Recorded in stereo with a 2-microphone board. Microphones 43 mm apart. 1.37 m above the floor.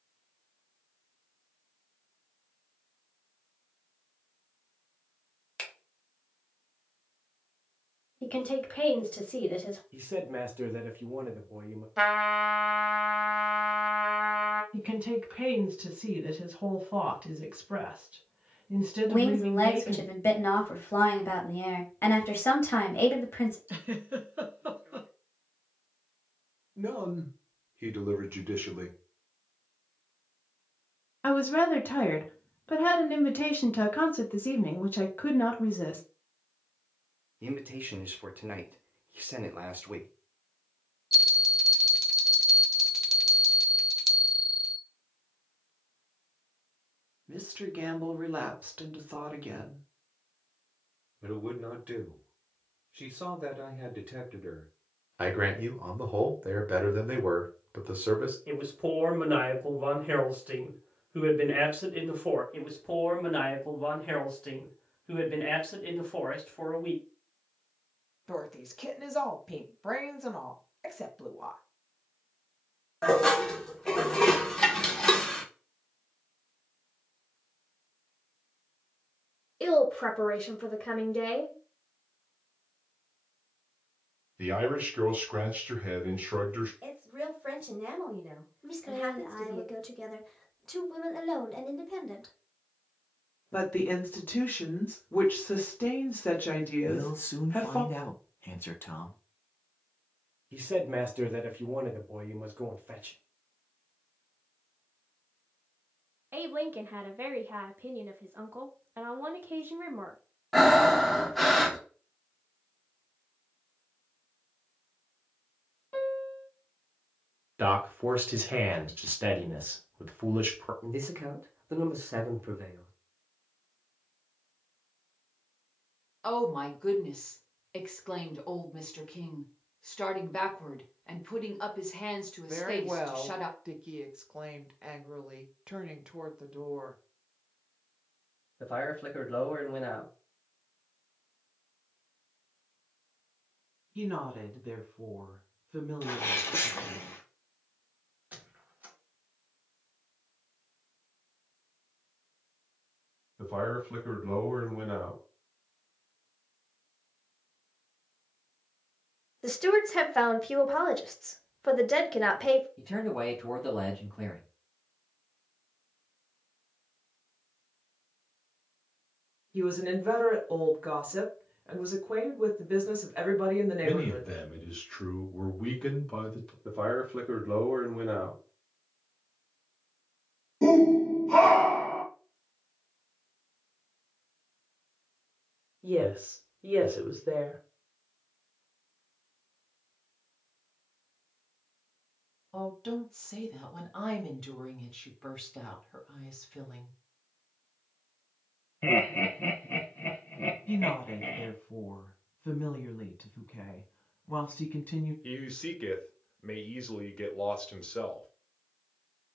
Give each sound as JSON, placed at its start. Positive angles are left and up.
{"t": 5.6, "sound": "a finger snap", "side_deg": 25, "distance_m": 0.7}
{"t": 8.2, "sound": "a woman speaking", "side_deg": 35, "distance_m": 0.8}
{"t": 9.9, "sound": "a man speaking", "side_deg": -55, "distance_m": 0.7}
{"t": 12.0, "sound": "a trumpet", "side_deg": -10, "distance_m": 0.7}
{"t": 14.7, "sound": "a woman speaking", "side_deg": -35, "distance_m": 1.2}
{"t": 19.1, "sound": "a woman speaking", "side_deg": 85, "distance_m": 0.8}
{"t": 23.7, "sound": "a giggle", "side_deg": -50, "distance_m": 0.5}
{"t": 26.8, "sound": "a man speaking", "side_deg": -65, "distance_m": 0.7}
{"t": 31.2, "sound": "a woman speaking", "side_deg": 55, "distance_m": 0.6}
{"t": 37.4, "sound": "a man speaking", "side_deg": -50, "distance_m": 0.6}
{"t": 41.1, "sound": "a bell", "side_deg": -5, "distance_m": 0.6}
{"t": 47.3, "sound": "a woman speaking", "side_deg": -45, "distance_m": 0.6}
{"t": 51.2, "sound": "a man speaking", "side_deg": -50, "distance_m": 0.8}
{"t": 55.2, "sound": "a man speaking", "side_deg": -45, "distance_m": 0.7}
{"t": 58.5, "sound": "a man speaking", "side_deg": -40, "distance_m": 1.0}
{"t": 62.5, "sound": "a man speaking", "side_deg": 25, "distance_m": 1.0}
{"t": 68.3, "sound": "a woman speaking", "side_deg": 0, "distance_m": 0.7}
{"t": 73.0, "sound": "dishes clattering", "side_deg": 15, "distance_m": 0.6}
{"t": 79.6, "sound": "a woman speaking", "side_deg": 25, "distance_m": 0.6}
{"t": 84.4, "sound": "a man speaking", "side_deg": -40, "distance_m": 1.0}
{"t": 86.8, "sound": "a woman speaking", "side_deg": -35, "distance_m": 1.0}
{"t": 88.6, "sound": "a woman speaking", "side_deg": 5, "distance_m": 0.8}
{"t": 93.5, "sound": "a woman speaking", "side_deg": 55, "distance_m": 0.9}
{"t": 96.8, "sound": "a man speaking", "side_deg": 65, "distance_m": 0.5}
{"t": 100.5, "sound": "a man speaking", "side_deg": -50, "distance_m": 0.8}
{"t": 106.3, "sound": "a woman speaking", "side_deg": -60, "distance_m": 0.5}
{"t": 110.5, "sound": "breathing", "side_deg": 0, "distance_m": 0.6}
{"t": 115.9, "sound": "a piano", "side_deg": 45, "distance_m": 0.7}
{"t": 117.6, "sound": "a man speaking", "side_deg": -55, "distance_m": 0.7}
{"t": 120.8, "sound": "a man speaking", "side_deg": -85, "distance_m": 0.6}
{"t": 126.2, "sound": "a woman speaking", "side_deg": 20, "distance_m": 0.8}
{"t": 132.5, "sound": "a woman speaking", "side_deg": -25, "distance_m": 0.6}
{"t": 138.6, "sound": "a man speaking", "side_deg": 45, "distance_m": 1.2}
{"t": 143.9, "sound": "a woman speaking", "side_deg": -30, "distance_m": 1.1}
{"t": 146.0, "sound": "a sneeze", "side_deg": 80, "distance_m": 0.6}
{"t": 148.3, "sound": "a squeak", "side_deg": -45, "distance_m": 0.7}
{"t": 153.4, "sound": "a man speaking", "side_deg": -35, "distance_m": 1.2}
{"t": 159.4, "sound": "a woman speaking", "side_deg": 10, "distance_m": 0.5}
{"t": 162.8, "sound": "a man speaking", "side_deg": 5, "distance_m": 0.7}
{"t": 169.5, "sound": "a woman speaking", "side_deg": -45, "distance_m": 1.1}
{"t": 173.8, "sound": "a man speaking", "side_deg": 20, "distance_m": 0.6}
{"t": 176.7, "sound": "a man speaking", "side_deg": -40, "distance_m": 0.6}
{"t": 180.6, "sound": "a shout", "side_deg": 10, "distance_m": 0.8}
{"t": 185.8, "sound": "a woman speaking", "side_deg": -50, "distance_m": 0.8}
{"t": 192.5, "sound": "a woman speaking", "side_deg": 15, "distance_m": 1.0}
{"t": 198.8, "sound": "laughter", "side_deg": 55, "distance_m": 1.0}
{"t": 200.7, "sound": "a woman speaking", "side_deg": 45, "distance_m": 1.1}
{"t": 205.2, "sound": "a man speaking", "side_deg": 25, "distance_m": 0.6}